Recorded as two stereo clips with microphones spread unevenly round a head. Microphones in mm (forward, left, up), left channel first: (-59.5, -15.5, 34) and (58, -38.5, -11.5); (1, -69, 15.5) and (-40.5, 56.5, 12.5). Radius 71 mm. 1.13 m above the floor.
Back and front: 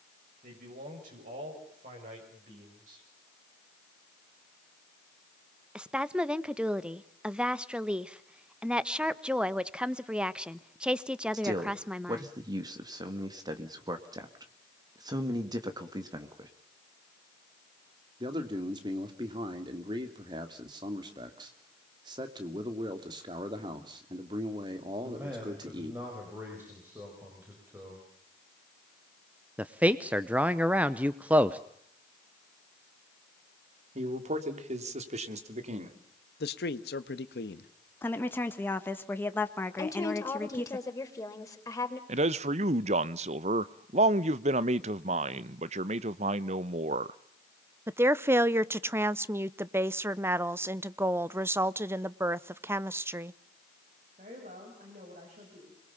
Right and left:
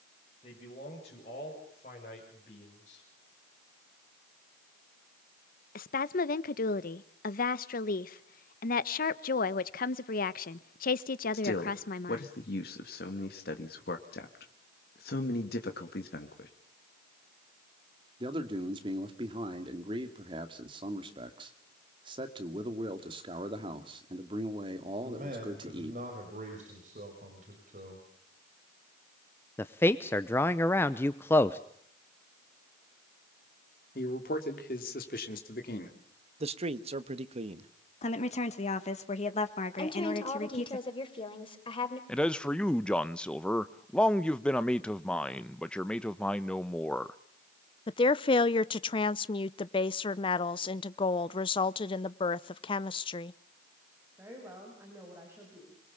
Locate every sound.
0.4 s a man speaking: 20° right, 7 m; by 3.0 s 30° right, 6.5 m
5.8 s a woman speaking: 85° right, 1.1 m
11.3 s a man speaking: 65° right, 2.0 m
18.2 s a man speaking: 50° left, 2.5 m
25.0 s a man speaking: 65° left, 5.5 m
29.6 s a man speaking: 10° right, 0.8 m
34.0 s a man speaking: 40° right, 3 m
36.4 s a man speaking: 155° left, 1.2 m
38.0 s a woman speaking: 110° right, 1.7 m
39.8 s a woman speaking: 125° right, 4 m
42.1 s a man speaking: 10° left, 0.8 m
47.9 s a woman speaking: 35° right, 0.7 m
54.2 s a woman speaking: 30° left, 6 m